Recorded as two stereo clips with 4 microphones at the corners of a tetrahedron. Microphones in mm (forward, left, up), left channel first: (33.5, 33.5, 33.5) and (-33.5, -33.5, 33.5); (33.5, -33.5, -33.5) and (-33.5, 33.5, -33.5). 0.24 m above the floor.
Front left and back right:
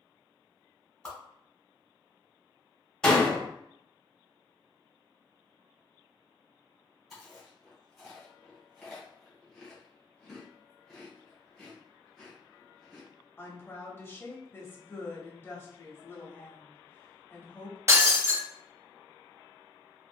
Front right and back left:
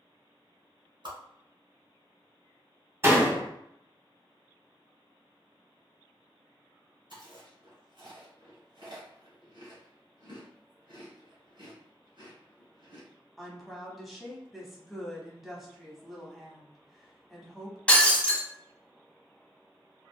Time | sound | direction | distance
1.0 | a whoosh | 125° left | 1.4 m
3.0 | a door slam | 115° left | 1.2 m
7.1 | chewing | 135° left | 1.9 m
13.4 | a woman speaking | 45° left | 0.9 m
17.9 | breaking glass | 110° right | 0.9 m